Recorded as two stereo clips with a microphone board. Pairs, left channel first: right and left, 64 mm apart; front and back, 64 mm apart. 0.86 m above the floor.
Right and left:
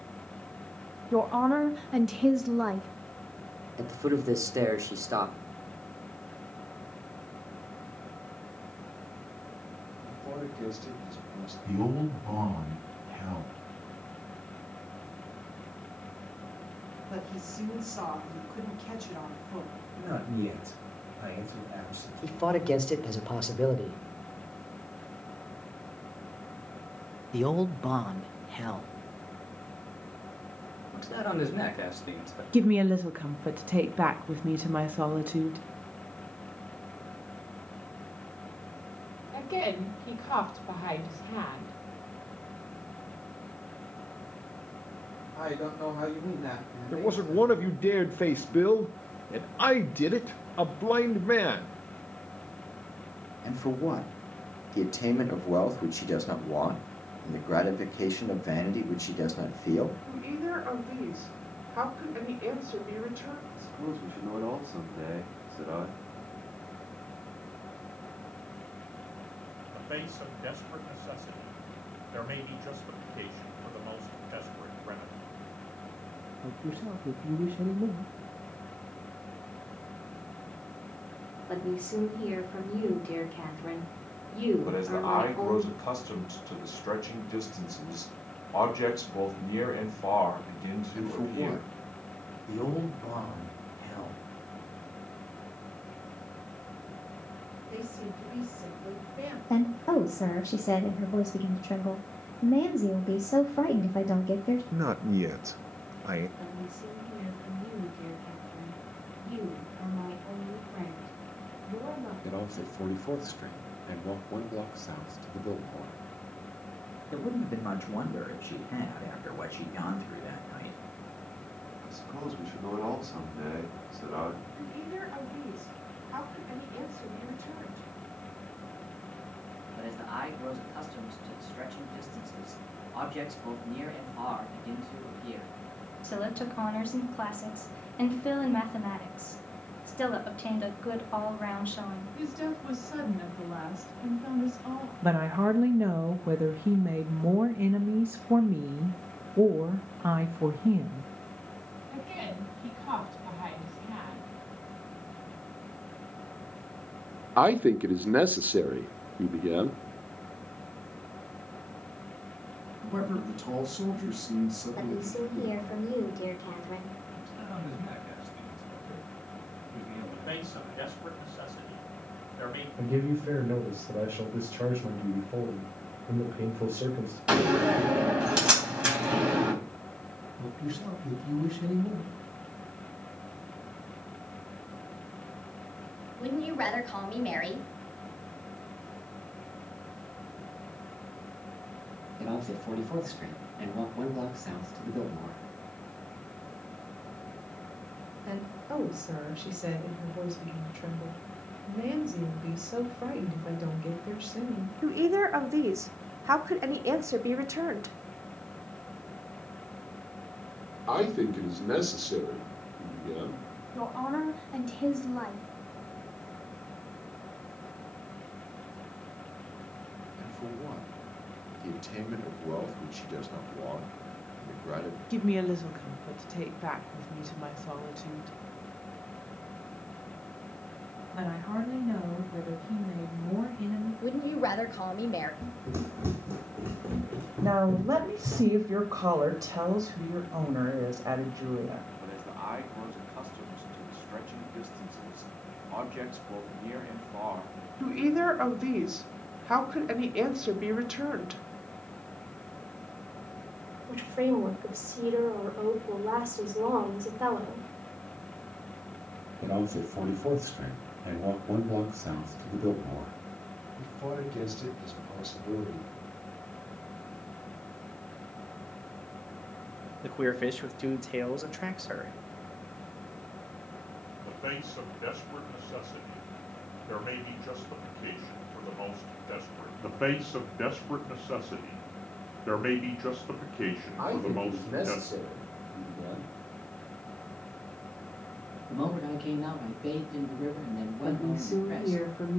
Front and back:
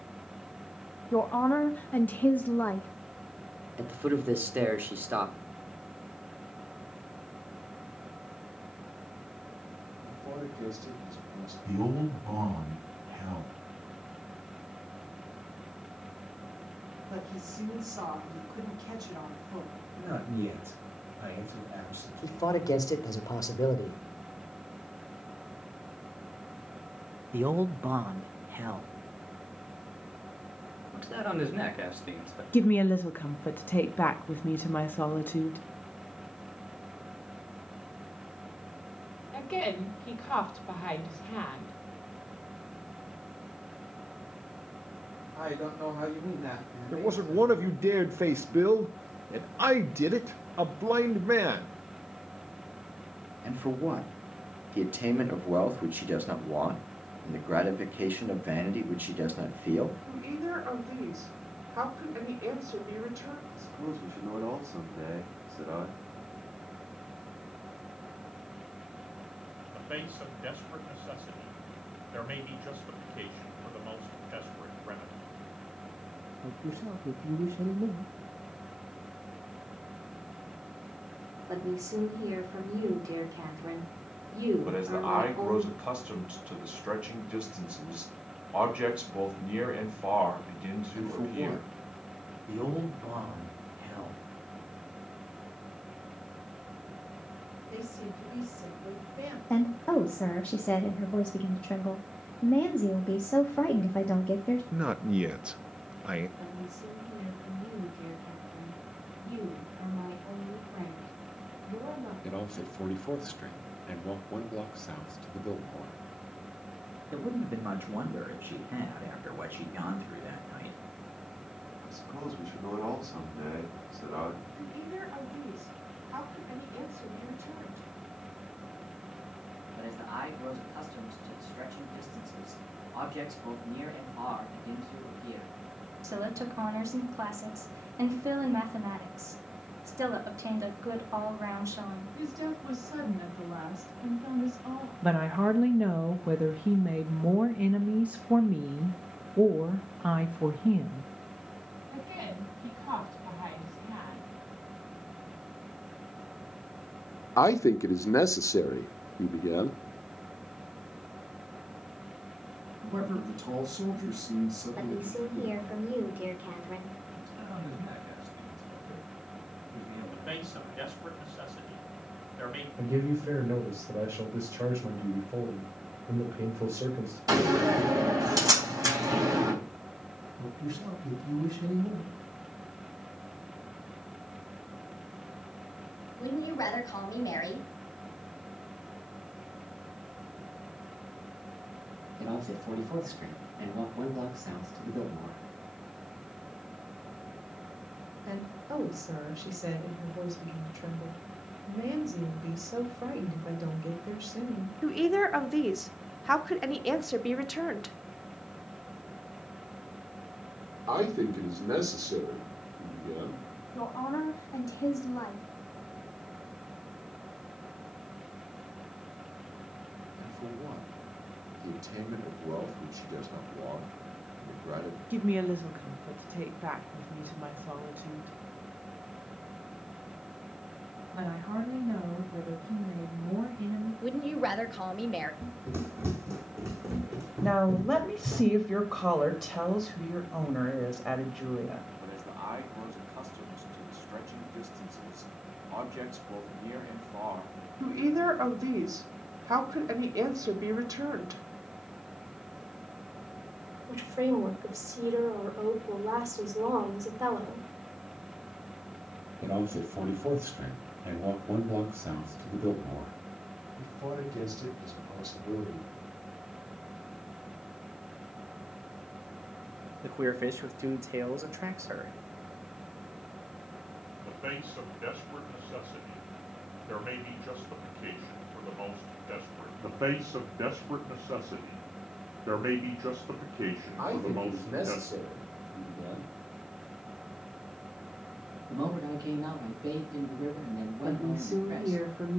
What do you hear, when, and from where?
1.1 s a woman speaking: 10° left, 0.6 m
3.8 s a man speaking: 125° left, 1.4 m
10.0 s a man speaking: 175° right, 5.5 m
11.7 s a man speaking: 155° left, 5.5 m
17.1 s a woman speaking: 175° right, 5.5 m
20.0 s a man speaking: 130° left, 5 m
22.2 s a man speaking: 15° right, 1.4 m
27.3 s a man speaking: 175° right, 0.6 m
30.9 s a man speaking: 115° right, 2 m
32.5 s a woman speaking: 40° left, 0.6 m
39.3 s a woman speaking: 75° right, 2.5 m
45.3 s a man speaking: 125° right, 3 m
46.9 s a man speaking: 145° right, 0.6 m
53.4 s a man speaking: 120° right, 1.5 m
60.1 s a woman speaking: 150° left, 3.5 m
63.5 s a man speaking: 145° left, 1.7 m
69.7 s a man speaking: 120° left, 1.8 m
76.4 s a man speaking: 145° left, 0.7 m
81.5 s a woman speaking: 160° right, 2.5 m
84.7 s a man speaking: 110° right, 3.5 m
91.0 s a man speaking: 170° left, 1.7 m
92.5 s a man speaking: 125° right, 2.5 m
97.7 s a woman speaking: 150° left, 4.5 m
99.5 s a woman speaking: 70° right, 1.2 m
104.7 s a man speaking: 110° left, 0.6 m
106.4 s a woman speaking: 160° left, 5 m
112.2 s a man speaking: 80° right, 1.4 m
117.1 s a man speaking: 130° right, 1.7 m
121.8 s a man speaking: straight behind, 6 m
124.6 s a woman speaking: 140° left, 5 m
129.8 s a man speaking: 175° left, 6 m
136.0 s a woman speaking: 155° right, 2 m
142.2 s a woman speaking: 170° left, 4.5 m
145.0 s a woman speaking: 120° left, 0.7 m
151.9 s a woman speaking: straight behind, 7 m
157.4 s a man speaking: 25° left, 0.7 m
162.8 s a man speaking: straight behind, 5.5 m
164.8 s a woman speaking: 115° right, 2.5 m
167.2 s a man speaking: 170° left, 6 m
170.1 s a man speaking: 100° right, 4 m
172.8 s a man speaking: 145° left, 4 m
177.3 s a door slam: 165° left, 4.5 m
180.4 s a man speaking: 175° right, 6 m
186.2 s a woman speaking: 25° right, 2.5 m
192.2 s a man speaking: 175° right, 5 m
198.3 s a woman speaking: 165° left, 2.5 m
204.8 s a woman speaking: 90° left, 0.9 m
210.9 s a man speaking: straight behind, 3 m
213.8 s a woman speaking: 15° right, 1.9 m
220.2 s a man speaking: straight behind, 1.7 m
225.1 s a woman speaking: 155° right, 1.0 m
231.1 s a woman speaking: straight behind, 5.5 m
234.0 s a woman speaking: 90° right, 1.2 m
235.4 s running footsteps: 125° left, 1.5 m; by 238.4 s 150° left, 4 m
237.4 s a woman speaking: 105° left, 1.4 m
242.0 s a man speaking: 150° left, 2 m
247.8 s a woman speaking: 170° left, 1.7 m
253.9 s a woman speaking: 145° left, 3 m
259.4 s a man speaking: 130° left, 5 m
263.8 s a man speaking: 170° right, 5.5 m
270.0 s a man speaking: 175° right, 1.0 m
274.2 s a man speaking: 120° right, 4.5 m
279.8 s a man speaking: 175° right, 1.2 m
284.0 s a man speaking: 140° left, 4 m
288.7 s a man speaking: 175° left, 6 m
291.0 s a woman speaking: 135° right, 1.7 m